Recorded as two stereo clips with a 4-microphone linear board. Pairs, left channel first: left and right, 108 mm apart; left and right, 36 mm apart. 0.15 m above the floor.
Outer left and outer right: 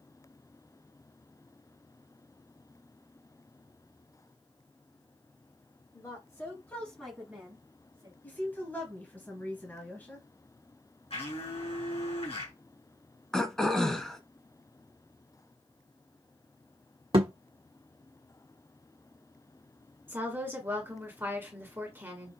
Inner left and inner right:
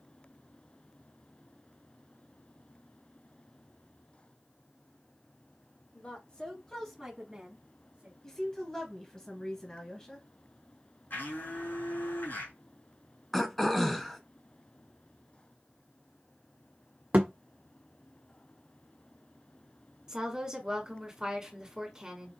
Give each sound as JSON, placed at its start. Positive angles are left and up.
{"t": 5.9, "sound": "a woman speaking", "side_deg": 35, "distance_m": 1.9}
{"t": 8.2, "sound": "a woman speaking", "side_deg": 15, "distance_m": 1.5}
{"t": 11.1, "sound": "a blender", "side_deg": 65, "distance_m": 3.0}
{"t": 13.3, "sound": "throat clearing", "side_deg": 5, "distance_m": 0.8}
{"t": 17.1, "sound": "a thud", "side_deg": -50, "distance_m": 1.1}
{"t": 20.1, "sound": "a woman speaking", "side_deg": -20, "distance_m": 1.7}